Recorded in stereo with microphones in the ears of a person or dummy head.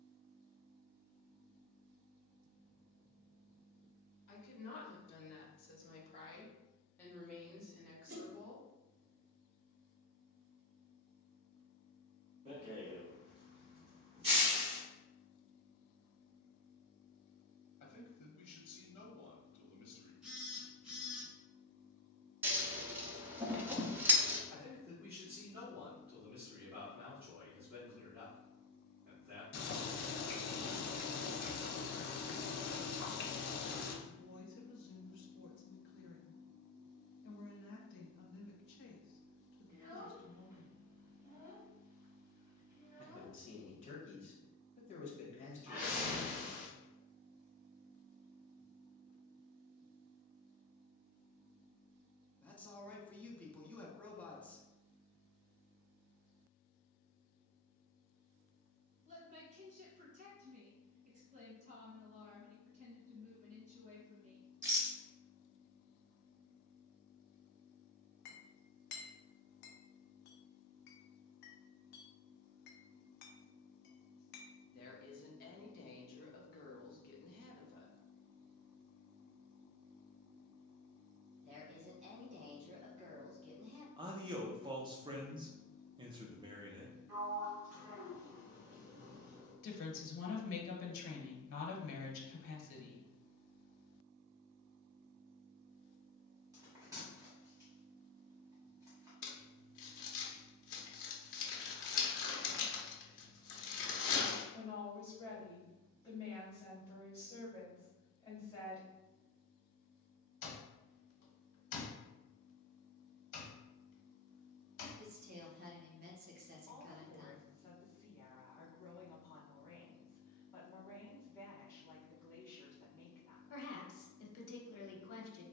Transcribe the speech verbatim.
"I could not have done that," says my pride, and remains inexorable. Okay. I think that we should see no one till the mystery. I think that we should see no one till the mystery about Mountjoy has been cleared up. And then... The boys had resumed their sports in the clearing, and were enacting a mimic chase to the closed morning. I couldn't see any turkeys, but there was good pasture. That's all right for you people. You have robots. "Let my kinship protect me!" exclaimed Tom in alarm, and he pretended to move an inch away from me. There isn't any danger of girls getting ahead of us. There isn't any danger of girls getting ahead. "Addio, false friends," answered the marionette. Difference is one of makeup and training, not of marriage capacity. When all was ready, the man sent for his servants and said, This tale had an immense success in Carentan. All the forests of the Sierra are growing upon moraines, but moraines vanish like the glaciers that make them. Perhaps, if particularly questioned,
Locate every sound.
4.3 s a woman speaking: 50° left (ahead or behind), 1.2 m; by 8.6 s 10° right (ahead or behind), 2.0 m
8.1 s a whoosh: 45° right (ahead or behind), 0.6 m
12.4 s a rattle: 35° right (ahead or behind), 1.5 m
17.8 s a man speaking: 55° left (ahead or behind), 1.0 m
20.2 s a phone buzzing: centre (ahead or behind), 0.7 m
22.4 s scissors: 5° right (ahead or behind), 0.5 m
24.5 s a man speaking: 5° right (ahead or behind), 1.7 m
29.5 s boiling: 60° left (ahead or behind), 1.2 m
34.0 s a woman speaking: 60° left (ahead or behind), 0.6 m
39.7 s a child speaking: 15° right (ahead or behind), 1.3 m
43.0 s a man speaking: 40° left (ahead or behind), 1.2 m
45.7 s a whoosh: 10° right (ahead or behind), 1.8 m
52.4 s a man speaking: 10° left (ahead or behind), 0.5 m
59.0 s a woman speaking: 40° right (ahead or behind), 1.4 m
64.6 s a rattle: 15° right (ahead or behind), 0.7 m
68.2 s a clink: 55° left (ahead or behind), 0.6 m
74.7 s a woman speaking: 50° left (ahead or behind), 0.8 m
81.4 s a woman speaking: 35° right (ahead or behind), 1.3 m
84.0 s a man speaking: 25° right (ahead or behind), 0.5 m
87.1 s a sliding door: 10° right (ahead or behind), 1.4 m
89.6 s a woman speaking: 70° left (ahead or behind), 1.2 m
96.5 s a bell: 15° right (ahead or behind), 1.4 m
99.2 s crumpling: 65° left (ahead or behind), 0.9 m
104.5 s a woman speaking: 10° left (ahead or behind), 2.0 m
110.4 s an alarm clock: 65° left (ahead or behind), 1.2 m
115.0 s a woman speaking: 45° right (ahead or behind), 0.8 m
116.7 s a woman speaking: 15° left (ahead or behind), 1.5 m
123.5 s a woman speaking: 65° left (ahead or behind), 1.1 m